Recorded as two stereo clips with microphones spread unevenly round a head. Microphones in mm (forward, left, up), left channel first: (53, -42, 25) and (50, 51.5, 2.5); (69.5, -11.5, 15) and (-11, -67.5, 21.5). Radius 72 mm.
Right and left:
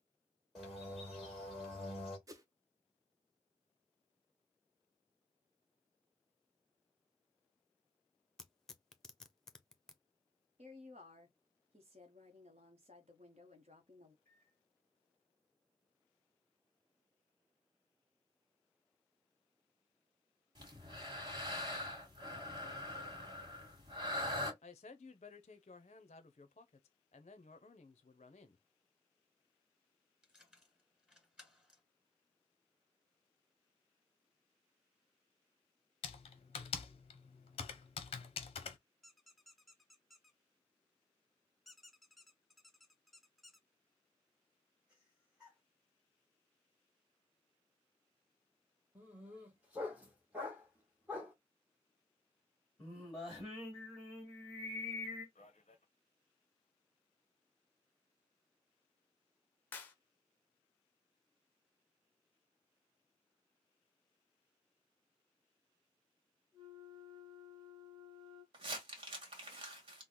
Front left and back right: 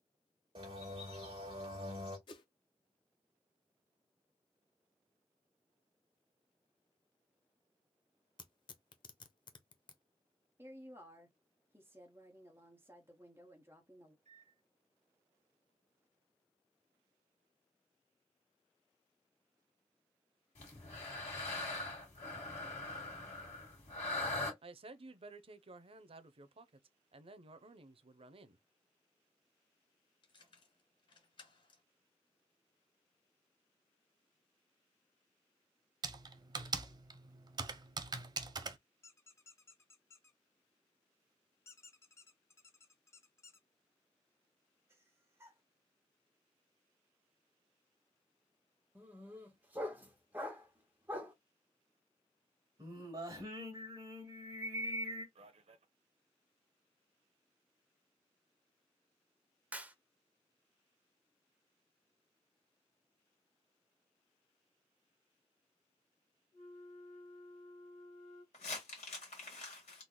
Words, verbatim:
Here you are, he said, riding alongside the window and dropping the... I said you'd better take your hands out of your pockets, and then your earnings would run in.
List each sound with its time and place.
0.6 s a bird: 170° right, 1.8 m
2.3 s a whoosh: 40° left, 0.5 m
8.4 s tearing paper: straight ahead, 0.8 m
10.6 s a woman speaking: 140° left, 0.8 m
14.2 s a microwave: 165° right, 1.4 m
20.6 s breathing: 55° left, 1.9 m
24.6 s a woman speaking: 120° right, 0.6 m
30.2 s keys jangling: 5° left, 1.9 m
36.0 s typing on a keyboard: 105° right, 0.6 m
39.0 s a squeak: 15° right, 0.5 m
44.9 s breathing: 170° right, 1.4 m
49.0 s a dog barking: straight behind, 1.0 m
52.8 s singing: 165° right, 1.7 m
55.4 s a man speaking: 135° right, 0.8 m
59.7 s a clap: 90° right, 0.6 m
66.5 s a flute: 50° left, 2 m
68.5 s crumpling: 65° left, 1.5 m